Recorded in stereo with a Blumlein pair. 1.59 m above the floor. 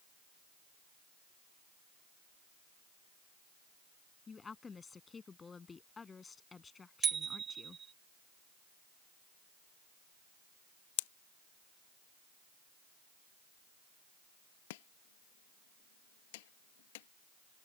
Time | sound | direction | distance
4.3 | a woman speaking | 15° left | ?
7.0 | a bicycle bell | 20° right | ?
11.0 | a pop | 50° left | ?
14.7 | chopping | 50° left | ?